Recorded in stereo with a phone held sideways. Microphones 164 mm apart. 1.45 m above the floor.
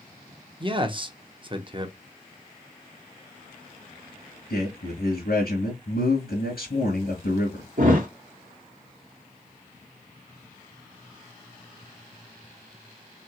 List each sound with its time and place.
0.6 s a man speaking: 35° right (ahead or behind), 0.8 m
4.5 s a man speaking: 75° left (ahead or behind), 2 m
7.8 s a thud: 60° right (ahead or behind), 1.9 m